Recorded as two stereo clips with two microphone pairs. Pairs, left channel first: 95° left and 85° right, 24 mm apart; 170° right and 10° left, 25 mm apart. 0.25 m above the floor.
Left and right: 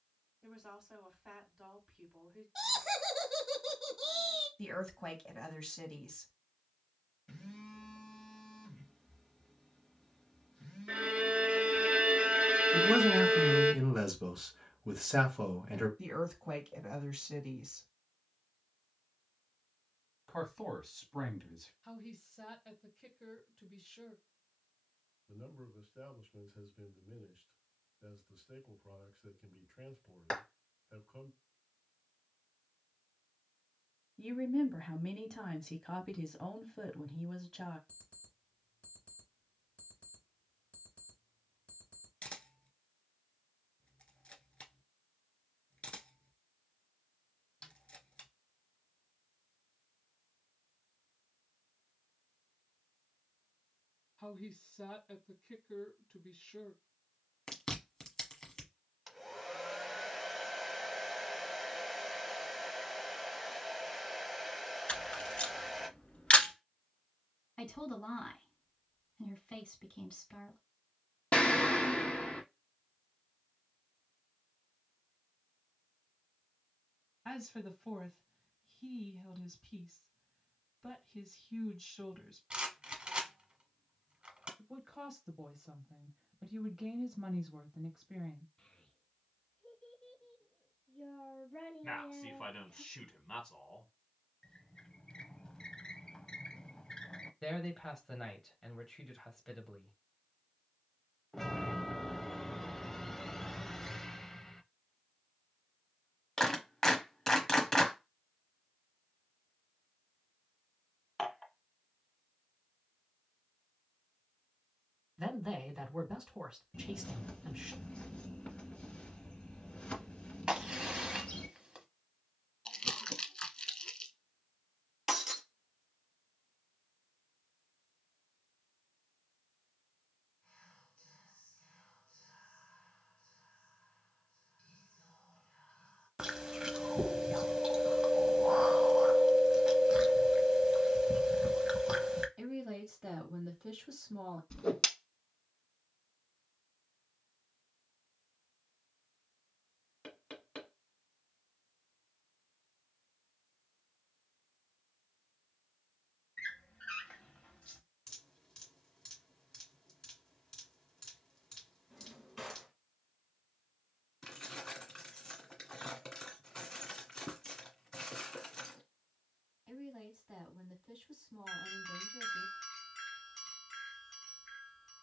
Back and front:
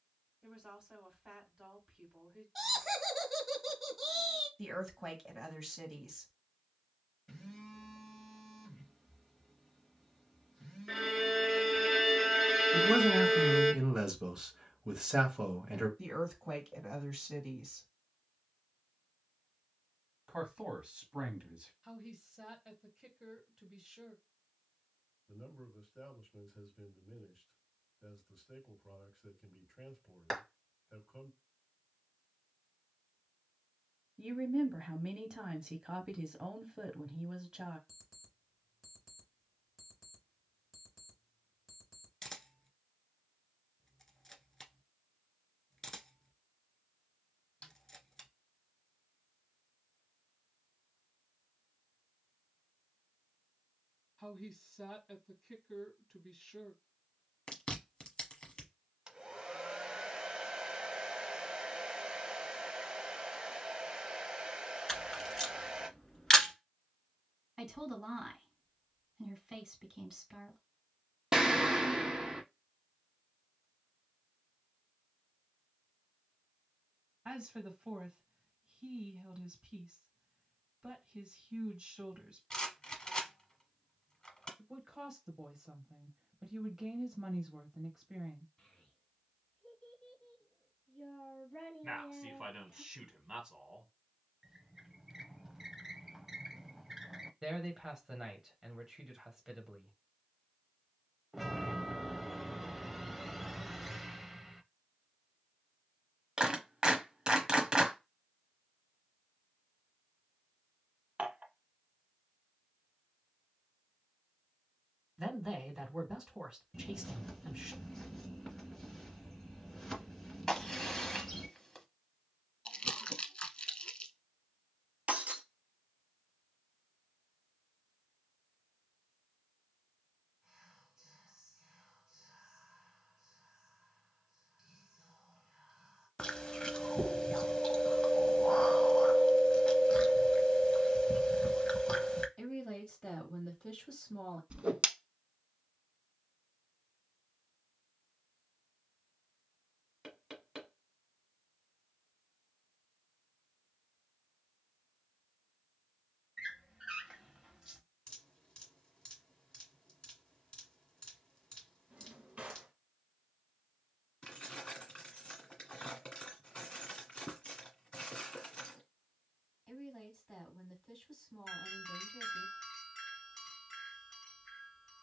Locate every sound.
0.4 s a woman speaking: 25° right, 1.9 m
2.5 s laughter: 50° right, 0.9 m
4.6 s a woman speaking: 80° left, 1.6 m
7.3 s a phone buzzing: 130° left, 1.7 m
10.9 s a violin: 80° right, 0.9 m
12.7 s a man speaking: 15° right, 1.2 m
16.0 s a woman speaking: 50° right, 1.8 m
20.3 s a man speaking: 10° left, 1.7 m
21.8 s a woman speaking: 45° left, 1.4 m
25.3 s a man speaking: 85° right, 1.7 m
30.3 s a clap: 100° left, 1.9 m
34.2 s a woman speaking: 45° left, 1.2 m
37.9 s an alarm clock: 95° left, 1.7 m
42.2 s a camera shutter: 120° left, 0.8 m
47.6 s a snare drum: 145° left, 2.0 m
54.2 s a woman speaking: 110° left, 1.4 m
57.5 s chewing: 145° left, 1.1 m
59.1 s a hair dryer: straight ahead, 0.8 m
64.9 s a camera shutter: 115° left, 1.3 m
67.6 s a woman speaking: 80° left, 2.5 m
71.3 s an explosion: 75° left, 1.4 m
77.2 s a woman speaking: 35° left, 1.9 m
82.5 s a rattle: 120° right, 1.5 m
84.6 s a woman speaking: 20° right, 0.9 m
88.6 s a child speaking: 140° left, 1.2 m
91.8 s a man speaking: 70° left, 1.8 m
94.4 s a squeak: 75° left, 0.6 m
97.4 s a man speaking: 35° left, 1.1 m
101.3 s a chime: 75° left, 0.6 m
106.4 s a clap: 45° left, 1.2 m
111.2 s dishes clattering: 25° left, 1.1 m
115.2 s a man speaking: 35° right, 2.0 m
116.7 s a bird: 115° left, 1.7 m
120.5 s a crack: 110° right, 1.0 m
122.7 s crumpling: 145° left, 0.6 m
125.1 s breaking glass: 10° right, 1.0 m
130.4 s whispering: 80° left, 2 m
136.2 s chewing: 130° right, 0.7 m
142.4 s a woman speaking: 135° right, 1.2 m
144.5 s a whoosh: 45° left, 0.7 m
150.0 s knocking: 75° left, 1.8 m
156.4 s a squeak: 85° left, 1.8 m
158.1 s dripping: 145° left, 1.6 m
161.9 s a drawer: 5° left, 1.3 m
164.2 s keys jangling: 150° left, 1.9 m
169.7 s a woman speaking: 100° right, 1.7 m
171.5 s a doorbell: 165° left, 1.4 m